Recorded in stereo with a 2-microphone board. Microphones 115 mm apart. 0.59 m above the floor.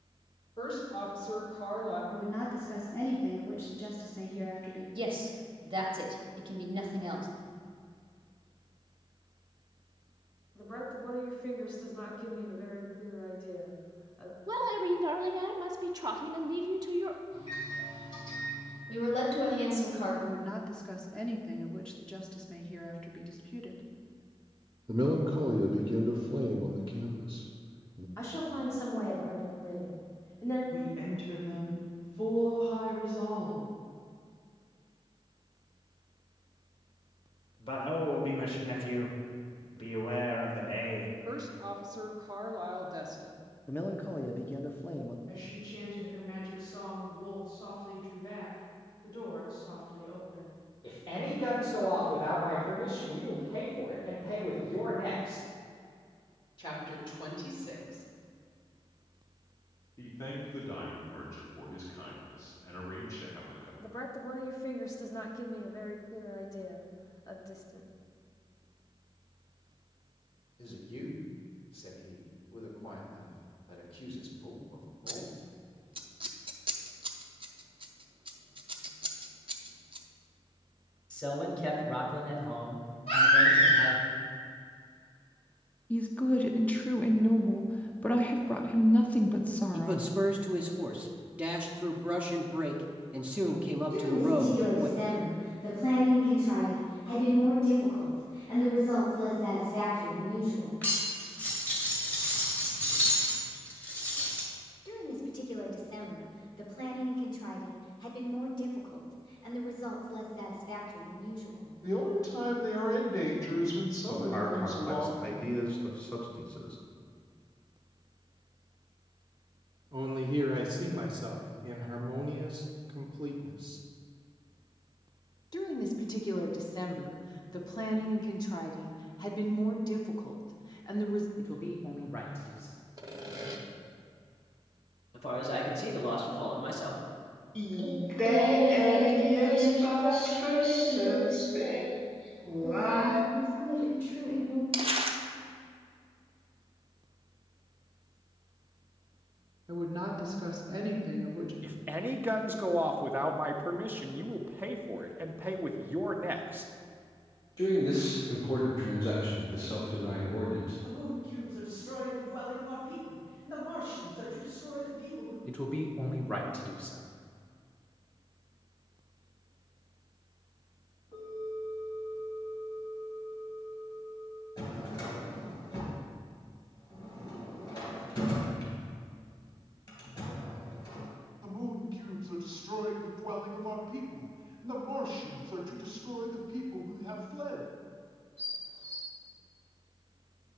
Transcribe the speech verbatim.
First Officer Carla. We did not discuss anything that would suggest a stay here after duty. Yes, that's it. It can be nothing else. The breadth of one of your fingers does not give me a very clear idea. Uh, well, Irene, darling, I must be trotting and leave you to your... We were led to a handsome car. We would not discuss anything of which the justice may hereafter be disputed. The melancholia began to flame on the canvas. I shall find some way of earning a living. And then we enter them full of high resolve. But know, Beamish nephew, beware of the A. First Officer Carlisle Dessner. The melancholia began to flame on... As she chanted her magic song, the wolf softly drew back. The door softly opened. If any guns go off without my permission, you will pay for it, and pay with your necks. Chapter twenty-six. He thanked the diamond merchant for his kindness and arranged to have the cut. The breadth of one of your fingers does not give me a very clear idea of distance. Is it you? Said he, with a quiet manner, that accuses Paul of fraud. Selwyn kept Rockland at home and arranged to have... He is good and true and noble, but I have brought him nothing but sorrow. He put spurs to his horse, dashed through brush and brake, and soon came up to the road. In sixty-two oh seven, the planning contrived had been more difficult, and the results less satisfactory than usual. During this particular December, the planning and contriving had been more difficult, and the results less satisfactory than usual. The only time they are in danger is when somebody of comes along. Ideas of substances. Only here I see myself in harmonious completeness. During this particular December, the planning and contriving had been more difficult, and the res- It will be only right, yes. As far as I can see, the loss will fall on myself. Ideas frustrations may. Why? He is good and true and noble. I would not discuss anything of which... If any guns go off without my permission, you will pay for it, and pay with your necks. During this important transaction, the self-denying ordnance... The moon cubes are destroying the dwelling of our people, and the Martians are to destroy the people who... It will be only right to do so. The moon cubes are destroying the dwelling of our people, and the Martians are to destroy the people who have fled.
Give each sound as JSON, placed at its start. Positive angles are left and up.
{"t": 0.6, "sound": "a woman speaking", "side_deg": 55, "distance_m": 2.0}
{"t": 2.1, "sound": "a woman speaking", "side_deg": 25, "distance_m": 1.0}
{"t": 5.0, "sound": "a woman speaking", "side_deg": -50, "distance_m": 1.2}
{"t": 10.6, "sound": "a woman speaking", "side_deg": 15, "distance_m": 2.5}
{"t": 14.5, "sound": "a woman speaking", "side_deg": -35, "distance_m": 0.8}
{"t": 17.3, "sound": "a microwave", "side_deg": 50, "distance_m": 2.5}
{"t": 18.9, "sound": "a woman speaking", "side_deg": 75, "distance_m": 2.5}
{"t": 20.2, "sound": "a woman speaking", "side_deg": 5, "distance_m": 1.0}
{"t": 24.9, "sound": "a man speaking", "side_deg": -35, "distance_m": 0.8}
{"t": 28.2, "sound": "a woman speaking", "side_deg": 25, "distance_m": 1.6}
{"t": 30.7, "sound": "a woman speaking", "side_deg": 65, "distance_m": 3.0}
{"t": 37.6, "sound": "a man speaking", "side_deg": 60, "distance_m": 1.6}
{"t": 41.2, "sound": "a woman speaking", "side_deg": -35, "distance_m": 0.8}
{"t": 43.7, "sound": "a man speaking", "side_deg": 20, "distance_m": 0.6}
{"t": 45.3, "sound": "a woman speaking", "side_deg": 40, "distance_m": 2.5}
{"t": 50.8, "sound": "a man speaking", "side_deg": 50, "distance_m": 1.6}
{"t": 56.6, "sound": "a woman speaking", "side_deg": 50, "distance_m": 2.0}
{"t": 60.0, "sound": "a man speaking", "side_deg": 30, "distance_m": 1.3}
{"t": 63.8, "sound": "a woman speaking", "side_deg": 30, "distance_m": 0.9}
{"t": 70.6, "sound": "a man speaking", "side_deg": 60, "distance_m": 1.6}
{"t": 75.1, "sound": "scissors", "side_deg": -50, "distance_m": 0.5}
{"t": 81.1, "sound": "a man speaking", "side_deg": 10, "distance_m": 1.8}
{"t": 83.1, "sound": "a baby crying", "side_deg": 70, "distance_m": 2.0}
{"t": 85.9, "sound": "a woman speaking", "side_deg": 15, "distance_m": 0.6}
{"t": 89.7, "sound": "a man speaking", "side_deg": -10, "distance_m": 0.8}
{"t": 93.9, "sound": "a woman speaking", "side_deg": 60, "distance_m": 3.0}
{"t": 100.8, "sound": "cutlery clinking", "side_deg": 15, "distance_m": 1.4}
{"t": 104.8, "sound": "a woman speaking", "side_deg": 45, "distance_m": 1.8}
{"t": 111.8, "sound": "a man speaking", "side_deg": 30, "distance_m": 2.0}
{"t": 114.1, "sound": "a man speaking", "side_deg": 10, "distance_m": 1.4}
{"t": 119.9, "sound": "a man speaking", "side_deg": -40, "distance_m": 0.8}
{"t": 125.5, "sound": "a woman speaking", "side_deg": 40, "distance_m": 0.9}
{"t": 131.4, "sound": "a man speaking", "side_deg": 20, "distance_m": 0.7}
{"t": 133.0, "sound": "sawing", "side_deg": -35, "distance_m": 0.9}
{"t": 135.1, "sound": "a man speaking", "side_deg": 70, "distance_m": 2.0}
{"t": 137.6, "sound": "singing", "side_deg": 5, "distance_m": 1.3}
{"t": 143.3, "sound": "a woman speaking", "side_deg": 25, "distance_m": 1.7}
{"t": 144.7, "sound": "crumpling", "side_deg": -60, "distance_m": 0.6}
{"t": 149.7, "sound": "a woman speaking", "side_deg": -35, "distance_m": 1.0}
{"t": 151.6, "sound": "a man speaking", "side_deg": -20, "distance_m": 0.6}
{"t": 157.6, "sound": "a man speaking", "side_deg": 40, "distance_m": 1.3}
{"t": 160.8, "sound": "a man speaking", "side_deg": 40, "distance_m": 2.5}
{"t": 165.4, "sound": "a man speaking", "side_deg": 10, "distance_m": 0.8}
{"t": 171.1, "sound": "a bell", "side_deg": 55, "distance_m": 2.5}
{"t": 174.6, "sound": "a drawer", "side_deg": 40, "distance_m": 3.0}
{"t": 181.4, "sound": "a man speaking", "side_deg": -45, "distance_m": 1.6}
{"t": 188.4, "sound": "dishes clattering", "side_deg": 75, "distance_m": 3.0}